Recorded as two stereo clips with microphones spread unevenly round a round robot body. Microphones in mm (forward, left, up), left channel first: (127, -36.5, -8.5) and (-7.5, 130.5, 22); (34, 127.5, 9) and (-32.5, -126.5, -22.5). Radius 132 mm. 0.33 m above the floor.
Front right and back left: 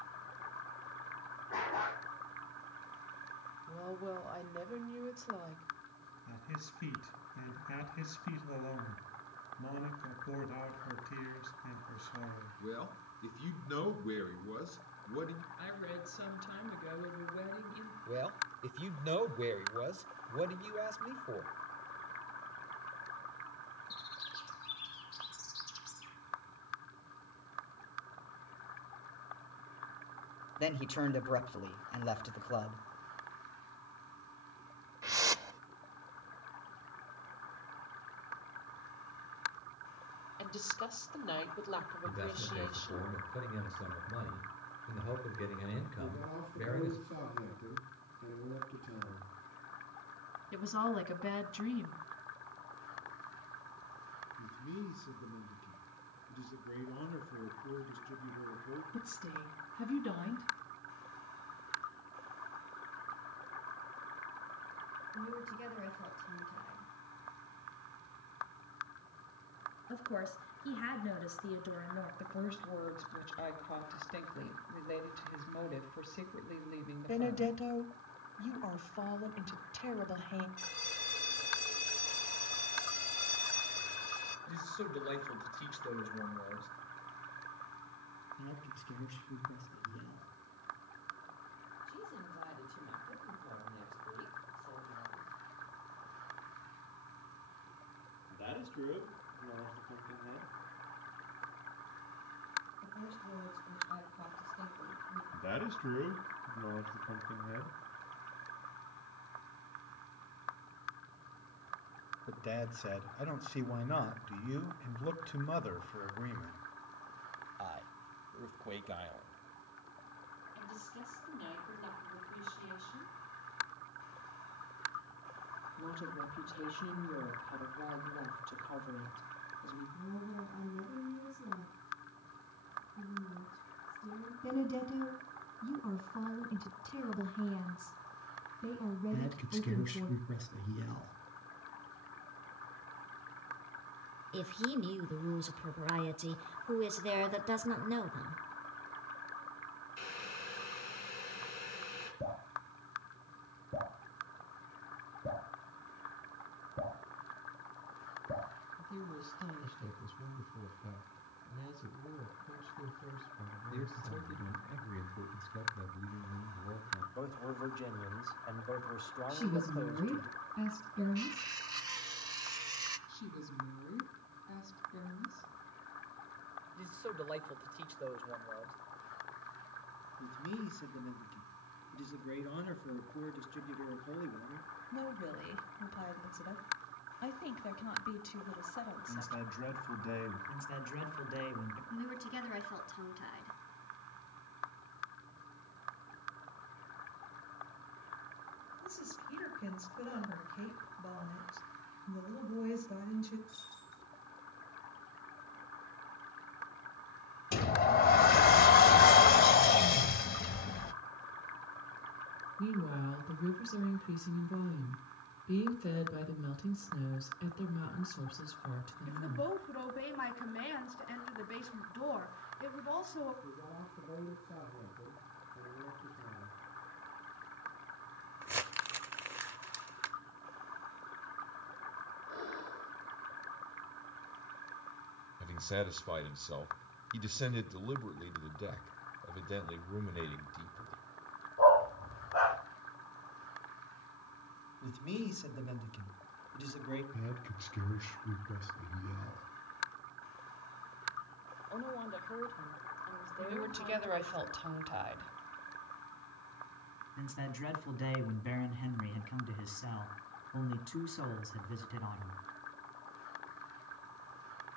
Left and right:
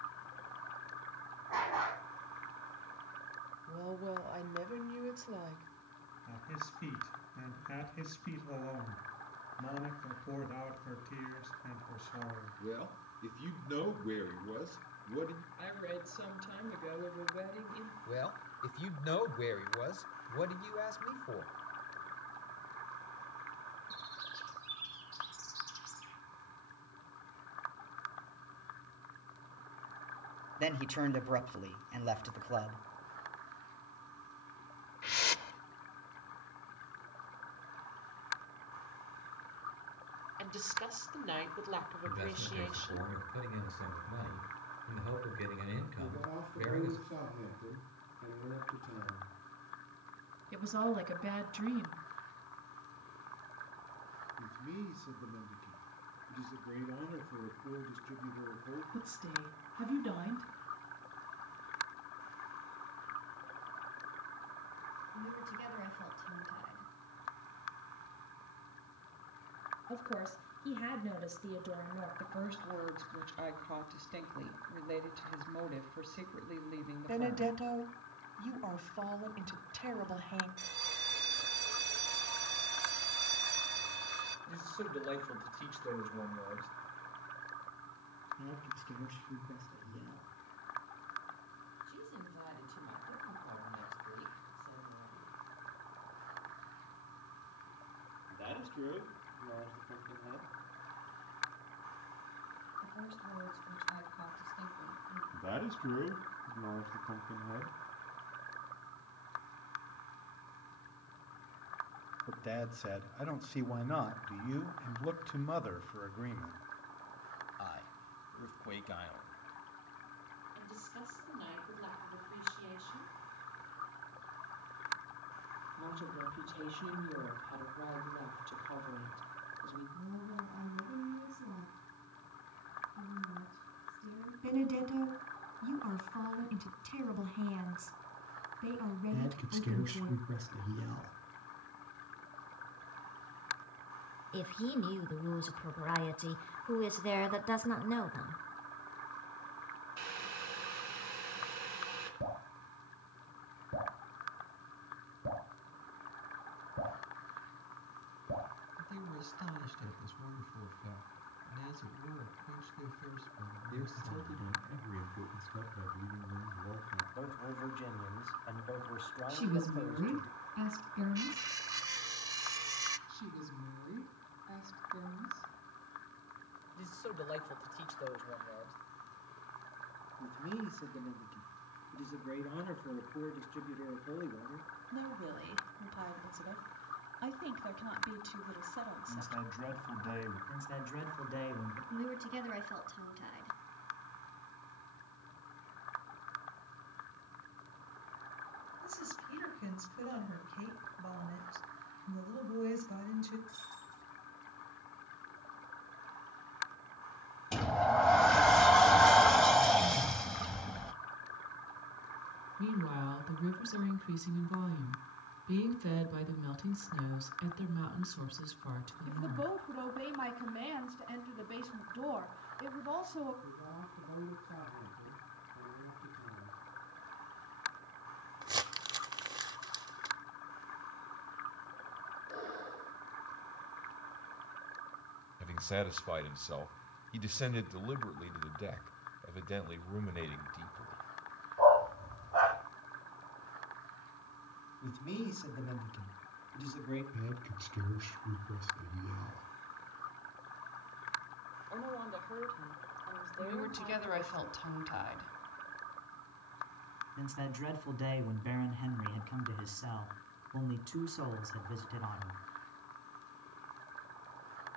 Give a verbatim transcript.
Well, well, I never knew its like. At his feet, and at his feet alone, Monica poured out her tears and her sorrow. Well, if you know where he was, what did you... I read some time ago of a wedding in... Well, if you know where he was, what did you ask me for? Then he turned abruptly and left the club. And discussed the night with lack of appreciation. Form of putting in a sum of money in the hope of getting an income. We got off the boat in Southampton and went up to town. It was all like a bad dream. With me, said the mendicant, it is a great honor for a poor distributor of hope. But stay, have you dined? When we were together, I felt tongue-tied. Of course, he had noticed Theodore North. The first words which I caught distinctly related to his motive for secretly leaving the Benedetto, firm. You are fallen into terrible hands. It is so delightful to teach those one loves. I could scarce repress a yell. She's invited to my cousin party next week, said North. That is true, acknowledged the Pumpkinhead. The first words which I caught distinctly. That is true, acknowledged the Pumpkinhead. But Dad said, I don't see why not, do you? And look to Mother for agreement. Aye, Earthquake Island. And discussed the night with lack of appreciation? Want of reputation in Europe had a rag left to cover it, as we... Well, well, I never knew its like. He remarked, staring... Benedetto, you are fallen into terrible hands. They are ready Dad to could scarce for... repress a yell. If he knew the rules of propriety, who is there that does not know them? They were astonished at this wonderful effect, and as it were, quenched their thirst by the very They consulted on every important step that leaving Lynn Walcott. Both were Virginians, and both were strongly she was opposed married? to... asked Ernest. She was married? asked Ernest. It is so delightful to teach those one loves. With me, said the mendicant, it is a great honor for a poor distributor of holy water. No, really, replied Elizabeth. I think there cannot be too little said on the subject. Since that dreadful day when... Since that dreadful day when... When we were together, I felt tongue-tied. Missus Peterkins put on her cape bonnet, and the little boys got into... Meanwhile, the rivers are increasing in volume, being fed by the melting snows at their mountain sources far to the if north. If the boat would obey my commands to enter the basement door, it would also... We got off the boat at Southampton and went up to town. Having satisfied himself, he descended deliberately to the deck, evidently ruminating deeply. With me, said the mendicant, it is a great... Dad could scarce repress a yell. Onawandah heard him, and was there... When we were together, I felt tongue-tied. Since that dreadful day when Baron Henry had come to his cell, only two souls had visited Otto.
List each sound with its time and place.
1.5 s a dog barking: 115° right, 8 m
3.7 s a woman speaking: 125° right, 1.2 m
6.3 s a man speaking: 10° right, 4 m
12.6 s a man speaking: 45° right, 3.5 m
15.5 s a woman speaking: 50° right, 5.5 m
18.1 s a man speaking: 85° left, 1.0 m
23.9 s a bird: 45° right, 6 m
30.6 s a man speaking: 80° right, 1.1 m
35.0 s a whoosh: 55° left, 0.6 m
40.4 s a woman speaking: 90° right, 1.6 m
42.0 s a man speaking: 100° right, 5 m
46.0 s a man speaking: 80° right, 6.5 m
50.5 s a woman speaking: 55° right, 2.5 m
54.4 s a man speaking: 50° right, 4.5 m
58.9 s a woman speaking: 65° right, 3.5 m
65.1 s a woman speaking: 110° right, 7.5 m
69.9 s a woman speaking: 40° right, 4.5 m
72.2 s a woman speaking: 75° right, 1.5 m
77.1 s a woman speaking: 70° right, 1.8 m
80.6 s a bell: 85° right, 1.4 m
84.5 s a man speaking: 20° right, 5.5 m
88.4 s a man speaking: 45° right, 6.5 m
91.9 s a woman speaking: 95° right, 9.5 m
98.3 s a man speaking: 70° right, 8 m
102.8 s a woman speaking: 105° right, 9.5 m
105.3 s a man speaking: 30° right, 1.9 m
112.3 s a man speaking: 20° right, 1.6 m
117.6 s a man speaking: 65° left, 1.3 m
120.5 s a woman speaking: 85° right, 9.5 m
125.8 s a woman speaking: 80° right, 10 m
129.9 s a woman speaking: 115° right, 8 m
134.4 s a woman speaking: 120° right, 3.5 m
139.1 s a man speaking: 75° right, 3 m
144.3 s a woman speaking: 165° left, 1.2 m
150.0 s boiling: 105° right, 3.5 m
152.2 s dripping: 100° right, 5 m
158.8 s a woman speaking: 120° right, 2.5 m
163.7 s a man speaking: 70° right, 3 m
167.2 s a man speaking: 5° left, 2 m
169.3 s a woman speaking: 125° right, 3.5 m
171.2 s cutlery clinking: 160° right, 0.5 m
173.1 s a woman speaking: 75° right, 10 m
176.8 s a man speaking: 35° left, 1.4 m
180.2 s a man speaking: 20° right, 3.5 m
184.9 s a woman speaking: 80° right, 1.8 m
189.1 s a man speaking: 25° right, 2.5 m
190.5 s a man speaking: 10° right, 3 m
191.9 s a woman speaking: 50° right, 2.5 m
198.8 s a woman speaking: 105° right, 6.5 m
203.5 s keys jangling: 65° right, 8 m
207.5 s a sliding door: 15° right, 0.6 m
212.6 s a woman speaking: 105° right, 3.5 m
219.1 s a woman speaking: 40° right, 2.5 m
223.4 s a man speaking: 125° right, 8.5 m
228.4 s crumpling: 145° right, 0.6 m
232.3 s breathing: 45° right, 7.5 m
235.4 s a man speaking: 170° right, 1.0 m
241.6 s a dog barking: 90° right, 6 m
244.8 s a man speaking: straight ahead, 2.5 m
247.1 s a man speaking: 85° right, 3 m
251.7 s a woman speaking: 70° right, 1.4 m
253.4 s a woman speaking: 65° left, 1.7 m
257.2 s a man speaking: 80° right, 2.5 m